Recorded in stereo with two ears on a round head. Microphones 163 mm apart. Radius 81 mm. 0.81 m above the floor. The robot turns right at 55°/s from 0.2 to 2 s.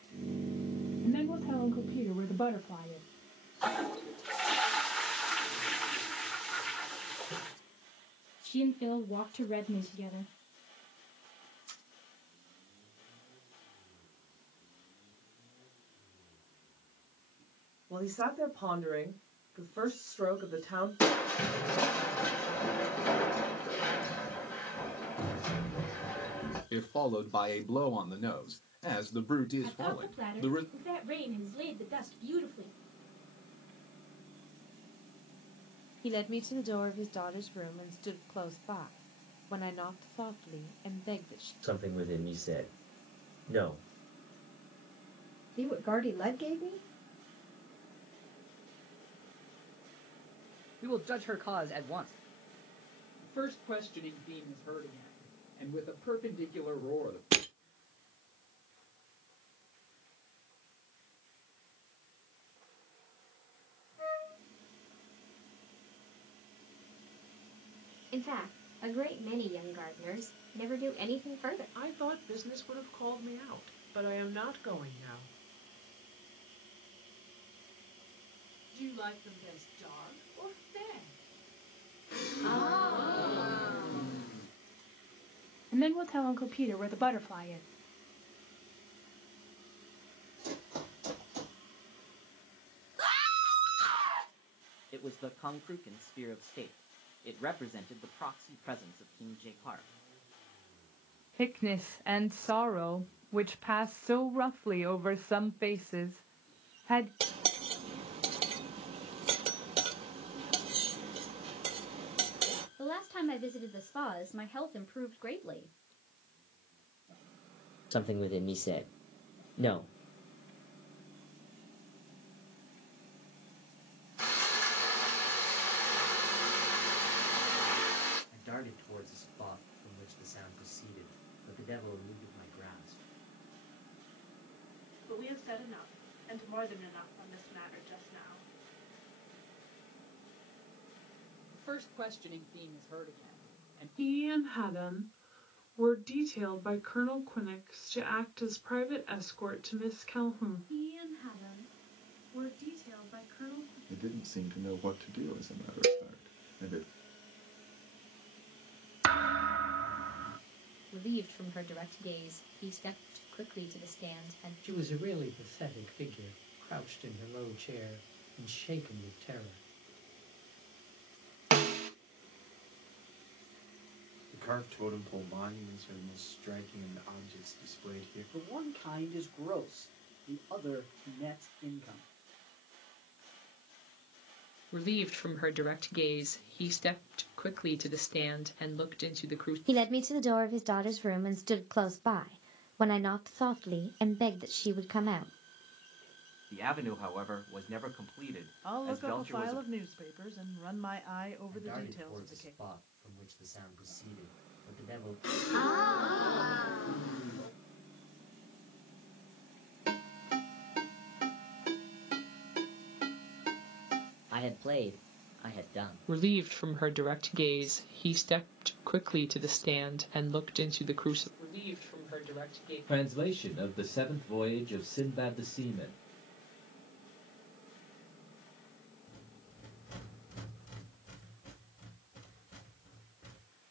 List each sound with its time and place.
1.0 s a woman speaking: 95° left, 0.8 m; by 3.0 s 150° left, 0.8 m
3.6 s a toilet flushing: centre (ahead or behind), 0.6 m
8.4 s a woman speaking: 40° left (ahead or behind), 1.2 m
11.7 s a camera shutter: 55° right (ahead or behind), 3.5 m
17.9 s a woman speaking: 20° right (ahead or behind), 2 m
21.0 s crushing: 10° left (ahead or behind), 1.0 m
26.7 s a man speaking: 25° left (ahead or behind), 0.8 m
29.6 s a woman speaking: 60° right (ahead or behind), 1.6 m
36.0 s a woman speaking: 25° left (ahead or behind), 0.6 m
41.6 s a man speaking: 55° right (ahead or behind), 3.5 m
45.6 s a woman speaking: centre (ahead or behind), 1.0 m
50.8 s a man speaking: 10° right (ahead or behind), 0.5 m
53.2 s a woman speaking: 50° left (ahead or behind), 1.9 m
57.3 s crushing: 35° right (ahead or behind), 0.6 m
64.0 s a flute: 55° left (ahead or behind), 1.4 m
68.1 s a woman speaking: 15° right (ahead or behind), 1.5 m
71.8 s a woman speaking: 70° right (ahead or behind), 1.3 m
78.7 s a woman speaking: 60° right (ahead or behind), 3 m
82.1 s a gasp: 55° left (ahead or behind), 0.7 m
85.7 s a woman speaking: 5° left (ahead or behind), 1.0 m
90.4 s running footsteps: 50° right (ahead or behind), 1.8 m; by 91.6 s 35° right (ahead or behind), 1.9 m
93.0 s a scream: 30° right (ahead or behind), 0.5 m
94.9 s a man speaking: 10° left (ahead or behind), 0.7 m
101.4 s a woman speaking: 10° right (ahead or behind), 0.7 m
107.2 s cutlery clinking: 35° right (ahead or behind), 0.5 m
112.8 s a woman speaking: 10° left (ahead or behind), 0.8 m
117.9 s a man speaking: 30° left (ahead or behind), 0.6 m
124.2 s sawing: 10° left (ahead or behind), 1.7 m
128.3 s a man speaking: 60° left (ahead or behind), 2.5 m
135.1 s a woman speaking: 65° left (ahead or behind), 3 m
141.5 s a woman speaking: 20° right (ahead or behind), 1.1 m
144.0 s a woman speaking: centre (ahead or behind), 2.5 m
150.7 s a woman speaking: 55° right (ahead or behind), 3.5 m
153.9 s a man speaking: 45° right (ahead or behind), 1.3 m
155.8 s a cowbell: 55° right (ahead or behind), 0.6 m
159.0 s a thud: 85° right, 0.6 m
160.9 s a woman speaking: 15° left (ahead or behind), 1.2 m
164.6 s a man speaking: 40° right (ahead or behind), 2 m
171.5 s a snare drum: 40° right (ahead or behind), 0.7 m
174.3 s a man speaking: 35° right (ahead or behind), 1.4 m
178.3 s a man speaking: 30° right (ahead or behind), 2.5 m
184.7 s a woman speaking: 60° left (ahead or behind), 0.7 m
189.7 s a woman speaking: 25° right (ahead or behind), 0.5 m
196.5 s a man speaking: 5° right (ahead or behind), 1.0 m
198.6 s a woman speaking: 10° right (ahead or behind), 0.8 m
201.5 s a man speaking: 20° right (ahead or behind), 3.5 m
205.2 s a gasp: 75° left (ahead or behind), 0.5 m
209.9 s a ringtone: 45° right (ahead or behind), 1.9 m
214.3 s a man speaking: 40° right (ahead or behind), 0.9 m
216.1 s a woman speaking: 25° right (ahead or behind), 0.5 m
221.4 s a woman speaking: 25° left (ahead or behind), 2.5 m
222.9 s a man speaking: 25° left (ahead or behind), 1.1 m
229.1 s a rattle: 45° left (ahead or behind), 3 m